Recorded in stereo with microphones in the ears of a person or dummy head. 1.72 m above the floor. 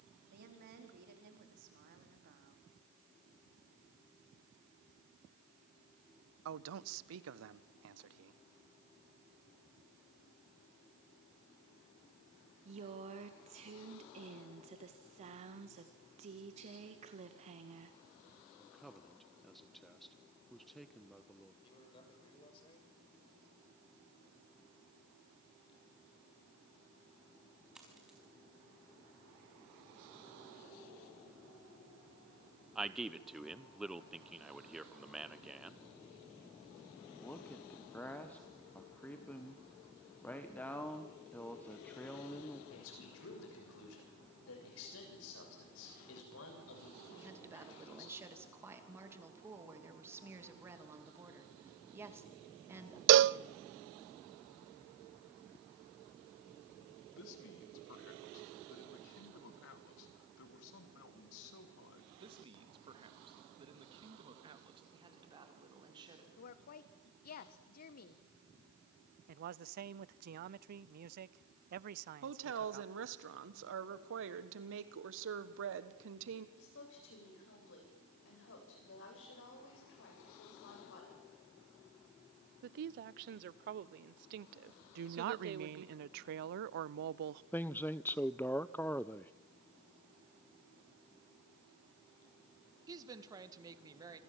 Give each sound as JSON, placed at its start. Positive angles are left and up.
{"t": 0.3, "sound": "a woman speaking", "side_deg": -55, "distance_m": 4.0}
{"t": 6.5, "sound": "a man speaking", "side_deg": -75, "distance_m": 1.0}
{"t": 12.7, "sound": "a woman speaking", "side_deg": -40, "distance_m": 1.6}
{"t": 18.6, "sound": "a man speaking", "side_deg": 0, "distance_m": 1.2}
{"t": 21.6, "sound": "a man speaking", "side_deg": 30, "distance_m": 6.0}
{"t": 27.8, "sound": "a dropped coin", "side_deg": 0, "distance_m": 4.5}
{"t": 32.8, "sound": "a man speaking", "side_deg": -5, "distance_m": 0.6}
{"t": 37.2, "sound": "a man speaking", "side_deg": 15, "distance_m": 1.5}
{"t": 42.7, "sound": "a man speaking", "side_deg": 80, "distance_m": 7.0}
{"t": 47.2, "sound": "a woman speaking", "side_deg": -15, "distance_m": 2.5}
{"t": 53.1, "sound": "a cowbell", "side_deg": -70, "distance_m": 0.5}
{"t": 57.1, "sound": "a man speaking", "side_deg": 70, "distance_m": 2.5}
{"t": 62.2, "sound": "a man speaking", "side_deg": -20, "distance_m": 2.5}
{"t": 64.9, "sound": "a woman speaking", "side_deg": -20, "distance_m": 4.0}
{"t": 66.4, "sound": "a woman speaking", "side_deg": 50, "distance_m": 1.3}
{"t": 69.3, "sound": "a man speaking", "side_deg": -50, "distance_m": 0.6}
{"t": 72.2, "sound": "a woman speaking", "side_deg": -75, "distance_m": 1.3}
{"t": 76.6, "sound": "a woman speaking", "side_deg": 70, "distance_m": 8.5}
{"t": 82.6, "sound": "a woman speaking", "side_deg": -45, "distance_m": 0.7}
{"t": 85.0, "sound": "a woman speaking", "side_deg": -55, "distance_m": 0.6}
{"t": 87.5, "sound": "a man speaking", "side_deg": 10, "distance_m": 0.6}
{"t": 92.9, "sound": "a woman speaking", "side_deg": -25, "distance_m": 1.7}